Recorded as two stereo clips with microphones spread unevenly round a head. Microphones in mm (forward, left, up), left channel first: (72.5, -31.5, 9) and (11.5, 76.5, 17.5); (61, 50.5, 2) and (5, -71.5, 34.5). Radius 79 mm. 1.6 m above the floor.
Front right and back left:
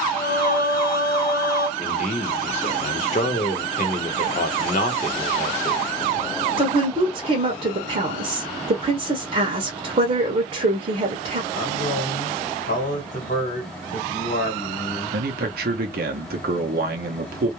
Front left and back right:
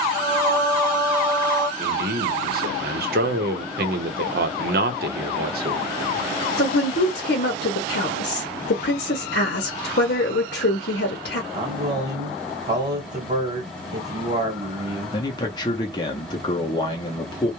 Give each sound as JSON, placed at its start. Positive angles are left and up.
{"t": 0.1, "sound": "singing", "azimuth_deg": -105, "distance_m": 1.0}
{"t": 1.8, "sound": "a man speaking", "azimuth_deg": -115, "distance_m": 0.7}
{"t": 6.6, "sound": "a woman speaking", "azimuth_deg": 90, "distance_m": 0.7}
{"t": 11.5, "sound": "a man speaking", "azimuth_deg": -75, "distance_m": 1.2}
{"t": 15.1, "sound": "a man speaking", "azimuth_deg": 130, "distance_m": 0.5}